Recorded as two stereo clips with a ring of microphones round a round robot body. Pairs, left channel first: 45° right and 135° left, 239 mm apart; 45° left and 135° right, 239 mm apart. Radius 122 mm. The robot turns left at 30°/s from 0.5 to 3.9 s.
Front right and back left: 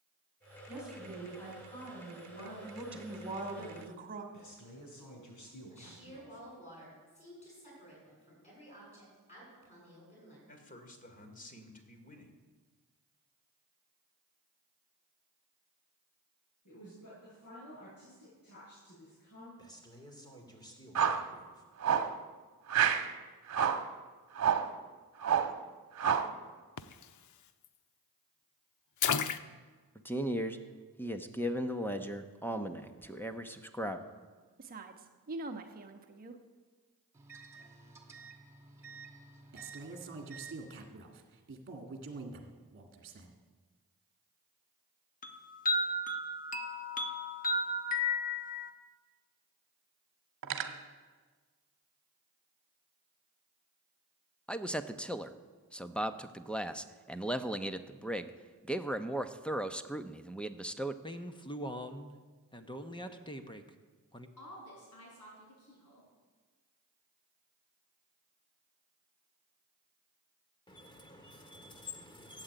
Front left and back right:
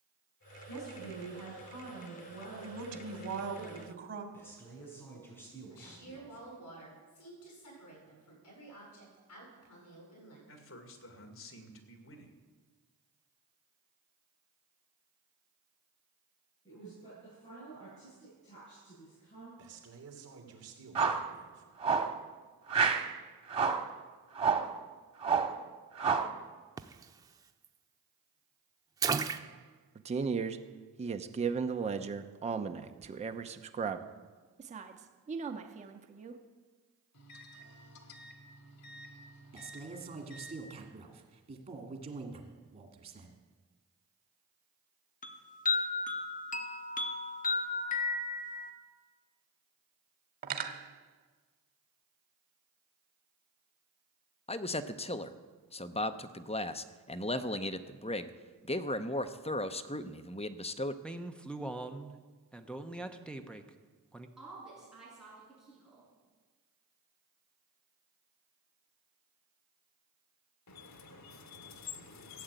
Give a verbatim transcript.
What to be wild out of the crop? Lay aside your steels. Sheer wall of water seemed to separate them from every object out on the open land. At first, the Huns seemed to be winning. Best lay aside your steel. For ten years, he has given the Ledger Almanac to every subscriber. Besides, you know my feeling for you. Best lay aside your steel, Captain Rolf, before we join them, Walter said. I was at the tiller, so Bob took the glass, and leveling it at the brig, gave her a more thorough scrutiny than we had bestowed. The plane flew on, and only at daybreak, when he... All this I saw through the keyhole.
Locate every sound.
0.7 s a woman speaking: 50° left, 7 m; by 3.6 s 35° right, 7 m
2.6 s a woman speaking: 130° right, 2.5 m; by 4.2 s 170° right, 2.5 m
4.3 s a man speaking: 35° right, 5.5 m
5.7 s a woman speaking: 20° left, 8.5 m
10.5 s a man speaking: 10° left, 2.0 m
16.6 s a woman speaking: 20° right, 9 m
19.6 s a man speaking: 120° right, 3 m
20.9 s a whoosh: 160° left, 1.0 m
26.8 s a splash: 60° right, 0.6 m
29.9 s a man speaking: 115° right, 0.9 m
33.0 s a whoosh: 40° right, 1.7 m
34.6 s a woman speaking: 175° left, 1.1 m
37.1 s a microwave: 55° left, 1.8 m
39.5 s a man speaking: 175° left, 1.9 m
45.2 s a chime: straight ahead, 1.2 m
50.4 s cutlery clinking: 170° left, 1.5 m
54.5 s a man speaking: 35° left, 0.6 m
61.0 s a man speaking: 30° right, 0.9 m
64.4 s a woman speaking: 45° right, 7.5 m
70.7 s a squeak: 25° left, 1.0 m